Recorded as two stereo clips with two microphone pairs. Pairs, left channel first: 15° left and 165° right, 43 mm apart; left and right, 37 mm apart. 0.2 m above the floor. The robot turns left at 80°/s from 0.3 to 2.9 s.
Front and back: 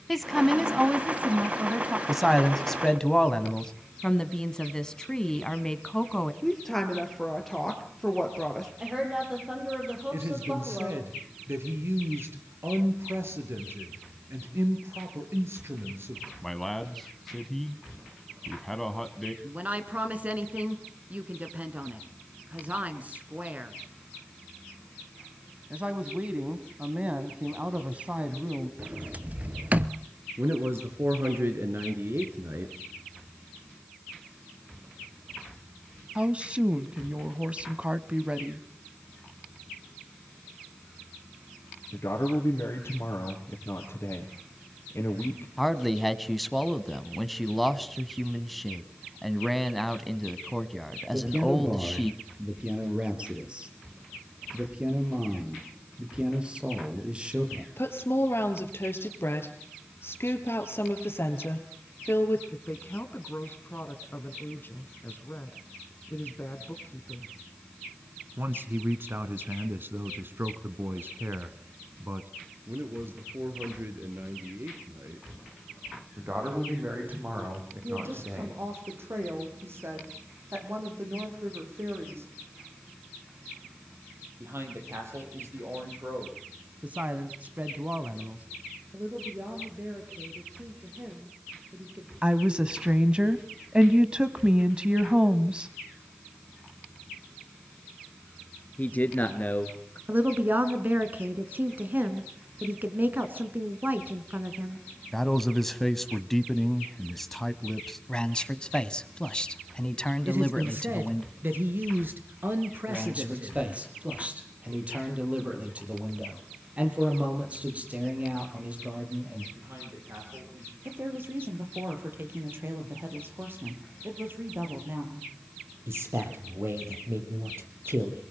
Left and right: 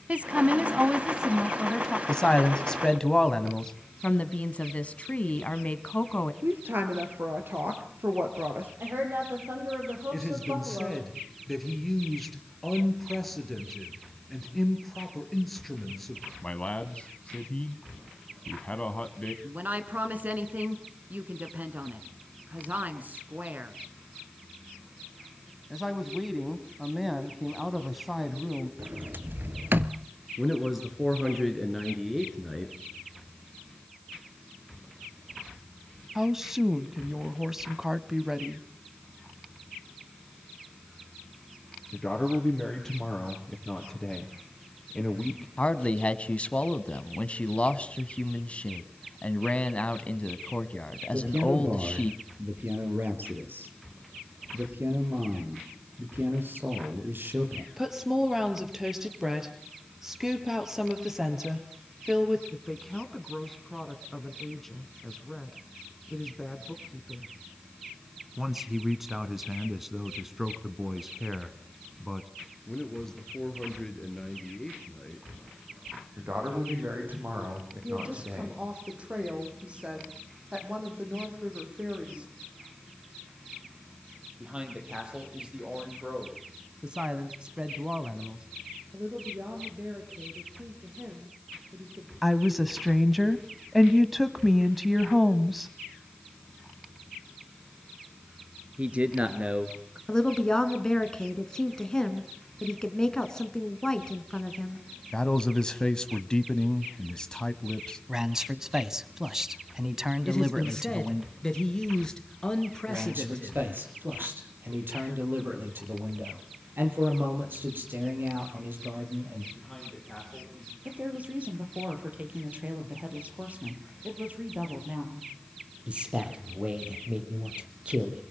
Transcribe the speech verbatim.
His coming is always the signal for their talk. The silence spread to all animals. From the beans of this tree are made cocoa. We've time enough for our talk, for what brought us. I heard not the thunder of the hoofs of buffalo. It has been said that he used unprecedented and improper instruments of... My lads, said he, we've had a hot day. When I promise anything, you can depend on it, because I'm square. As I was waiting, a man came out of a side room. When it was the four hundred ninety-eighth night... How soon can your horse and cart be ready? Your daughter will be married tomorrow, if not today. In a week... Hardly had she swallowed them when she lost her human shape and ran out into the courtyard as an old bar, sheep. The piano Rhapsodist, the piano Mind, the piano Soul is Chopin. Put small rounds of toasted bread, scoop out some of the center, fill with... If they count the gross product of an agent as rent, it is bad bookkeeping. Once he reached out his hand as though to stroke the boy's hair, but... When it was the four hundred ninety-eighth night... Your daughter will be married tomorrow, if not today. You'll just come off the trail, he said, at one of the North River ferries. Behind the castle is the orange grove. The silence spread to all animals. A little beyond the barricade, it seemed to him that he could... I was a stranger, and you took me into your homes. He did not know. A little beyond the barricade, it seemed to him that he could make out something white in front of him. Shadows of his face were deepening, and his tight lips... Ransford's face flushed, and he turned deliberately to the window. That he used unprecedented... Ransford's face flushed, and he turned deliberately to the window, and for a moment stood staring out on his garden and behind the castle. If there was reason before for taking the trail of the Headless Horseman, it was redoubled now. His fat wag made me want to kill him.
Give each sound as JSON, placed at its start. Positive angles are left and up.
{"t": 0.1, "sound": "a woman speaking", "azimuth_deg": -70, "distance_m": 1.2}
{"t": 2.1, "sound": "a man speaking", "azimuth_deg": 120, "distance_m": 1.7}
{"t": 4.0, "sound": "a woman speaking", "azimuth_deg": 75, "distance_m": 1.5}
{"t": 6.4, "sound": "a woman speaking", "azimuth_deg": -70, "distance_m": 4.0}
{"t": 8.8, "sound": "a woman speaking", "azimuth_deg": -95, "distance_m": 6.5}
{"t": 10.1, "sound": "a man speaking", "azimuth_deg": 180, "distance_m": 4.5}
{"t": 16.4, "sound": "a man speaking", "azimuth_deg": 90, "distance_m": 1.3}
{"t": 19.4, "sound": "a woman speaking", "azimuth_deg": -115, "distance_m": 2.5}
{"t": 25.7, "sound": "a man speaking", "azimuth_deg": -170, "distance_m": 1.7}
{"t": 28.8, "sound": "a sliding door", "azimuth_deg": -110, "distance_m": 0.9}
{"t": 30.4, "sound": "a man speaking", "azimuth_deg": -170, "distance_m": 3.0}
{"t": 36.1, "sound": "a woman speaking", "azimuth_deg": -155, "distance_m": 1.1}
{"t": 41.9, "sound": "a man speaking", "azimuth_deg": 20, "distance_m": 4.0}
{"t": 45.6, "sound": "a man speaking", "azimuth_deg": 100, "distance_m": 1.3}
{"t": 51.1, "sound": "a man speaking", "azimuth_deg": -100, "distance_m": 4.5}
{"t": 57.8, "sound": "a woman speaking", "azimuth_deg": -5, "distance_m": 3.5}
{"t": 62.5, "sound": "a woman speaking", "azimuth_deg": 10, "distance_m": 2.0}
{"t": 68.4, "sound": "a man speaking", "azimuth_deg": -170, "distance_m": 1.6}
{"t": 72.7, "sound": "a man speaking", "azimuth_deg": 170, "distance_m": 3.5}
{"t": 76.2, "sound": "a man speaking", "azimuth_deg": -120, "distance_m": 9.0}
{"t": 77.8, "sound": "a woman speaking", "azimuth_deg": -145, "distance_m": 7.5}
{"t": 84.4, "sound": "a man speaking", "azimuth_deg": -150, "distance_m": 7.0}
{"t": 86.8, "sound": "a man speaking", "azimuth_deg": -140, "distance_m": 1.2}
{"t": 88.9, "sound": "a woman speaking", "azimuth_deg": -120, "distance_m": 4.0}
{"t": 92.2, "sound": "a woman speaking", "azimuth_deg": -175, "distance_m": 1.1}
{"t": 98.8, "sound": "a man speaking", "azimuth_deg": -35, "distance_m": 3.0}
{"t": 100.1, "sound": "a woman speaking", "azimuth_deg": 160, "distance_m": 2.5}
{"t": 105.1, "sound": "a man speaking", "azimuth_deg": 80, "distance_m": 1.0}
{"t": 108.1, "sound": "a man speaking", "azimuth_deg": -20, "distance_m": 1.2}
{"t": 110.2, "sound": "a man speaking", "azimuth_deg": 160, "distance_m": 3.0}
{"t": 112.9, "sound": "a man speaking", "azimuth_deg": -105, "distance_m": 5.5}
{"t": 119.5, "sound": "a man speaking", "azimuth_deg": 180, "distance_m": 9.5}
{"t": 120.8, "sound": "a woman speaking", "azimuth_deg": -135, "distance_m": 5.0}
{"t": 125.9, "sound": "a man speaking", "azimuth_deg": -145, "distance_m": 5.0}